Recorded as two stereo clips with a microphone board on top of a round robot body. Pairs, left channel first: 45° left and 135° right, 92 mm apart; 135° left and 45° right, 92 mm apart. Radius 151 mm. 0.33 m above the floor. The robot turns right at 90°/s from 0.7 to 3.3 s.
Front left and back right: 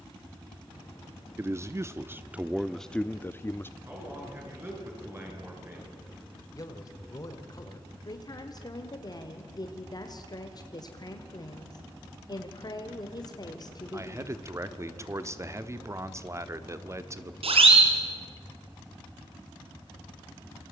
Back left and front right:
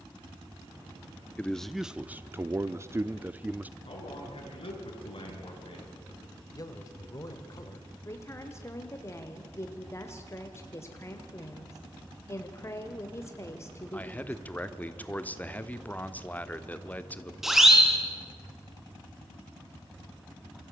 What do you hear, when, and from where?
1.4 s a man speaking: 165° right, 0.9 m; by 3.7 s 10° left, 0.9 m
3.8 s a man speaking: 160° left, 6 m
6.5 s a man speaking: 90° left, 1.9 m
8.1 s a woman speaking: 80° left, 1.9 m
13.9 s a man speaking: 165° right, 1.5 m
17.4 s a siren: 130° right, 3.5 m